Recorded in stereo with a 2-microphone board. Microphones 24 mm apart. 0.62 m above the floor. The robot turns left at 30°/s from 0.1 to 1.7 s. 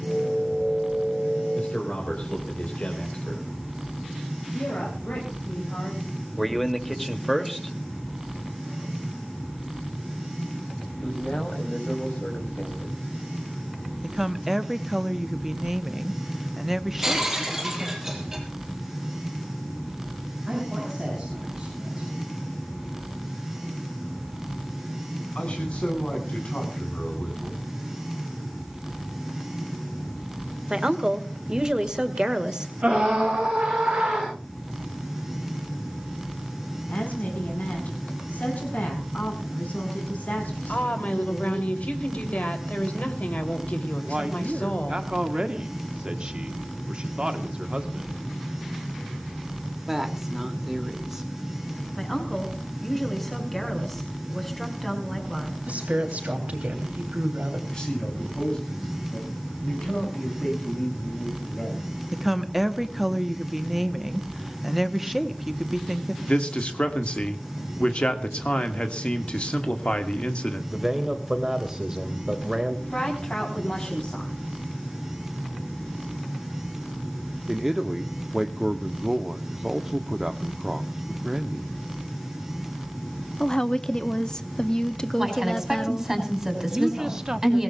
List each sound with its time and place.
1.6 s a man speaking: 50° left (ahead or behind), 3.5 m; by 3.5 s 45° left (ahead or behind), 3.5 m
4.5 s a woman speaking: 70° left (ahead or behind), 9 m
6.4 s a man speaking: 5° left (ahead or behind), 2.5 m
11.0 s a man speaking: 75° left (ahead or behind), 5.5 m
14.0 s a woman speaking: 15° right (ahead or behind), 0.8 m
17.0 s breaking glass: 15° right (ahead or behind), 3.5 m
20.5 s a man speaking: 15° right (ahead or behind), 8 m
25.4 s a man speaking: 55° left (ahead or behind), 7.5 m
30.7 s a woman speaking: 35° right (ahead or behind), 1.9 m
32.8 s a scream: 40° right (ahead or behind), 7 m
36.9 s a woman speaking: 80° left, 8.5 m
40.7 s a woman speaking: 70° left (ahead or behind), 3 m
44.0 s a man speaking: 40° right (ahead or behind), 1.2 m
49.9 s a woman speaking: 15° right (ahead or behind), 2.5 m
52.0 s a woman speaking: 10° left (ahead or behind), 5.5 m
55.7 s a woman speaking: 75° right (ahead or behind), 3 m
57.7 s a man speaking: 35° left (ahead or behind), 6 m
62.1 s a woman speaking: 10° right (ahead or behind), 0.9 m
66.2 s a man speaking: 45° left (ahead or behind), 1.6 m
70.7 s a man speaking: 20° right (ahead or behind), 2 m
72.9 s a woman speaking: 35° left (ahead or behind), 4 m
77.5 s a man speaking: 20° right (ahead or behind), 0.8 m
83.4 s a woman speaking: 25° left (ahead or behind), 0.7 m
85.2 s a woman speaking: 20° right (ahead or behind), 4.5 m
86.7 s a woman speaking: 25° right (ahead or behind), 1.0 m